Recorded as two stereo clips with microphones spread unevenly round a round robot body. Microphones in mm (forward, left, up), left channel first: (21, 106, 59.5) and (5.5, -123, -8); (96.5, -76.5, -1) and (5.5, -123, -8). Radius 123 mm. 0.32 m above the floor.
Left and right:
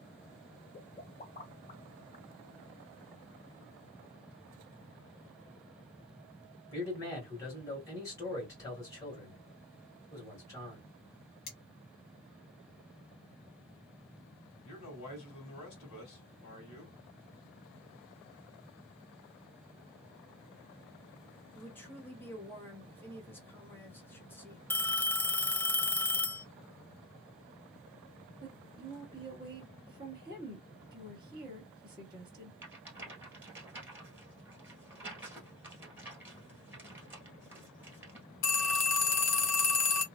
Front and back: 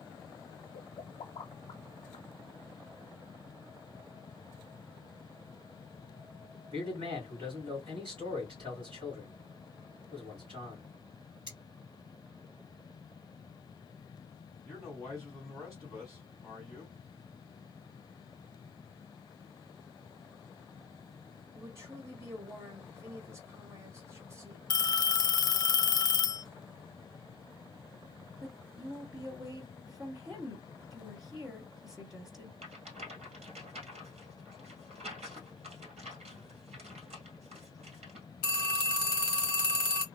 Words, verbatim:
Bearded man who doesn't know any story to tell his children was once John. You're no wiser than the rest of us, are you? It would truly be a worm if any of his comrades should see him. But you won't be away from him if you were here, he suggested.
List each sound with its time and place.
0.7 s a pop: 30° left, 1.0 m
6.7 s a man speaking: 170° left, 2 m
11.5 s cutlery clinking: 140° left, 1.8 m
14.6 s a man speaking: 115° left, 2 m
21.6 s a man speaking: 175° right, 1.1 m
24.7 s a phone ringing: 10° right, 0.5 m
28.4 s a woman speaking: 80° right, 1.6 m
32.6 s a rattle: 175° right, 1.5 m
38.4 s a phone ringing: 50° left, 1.1 m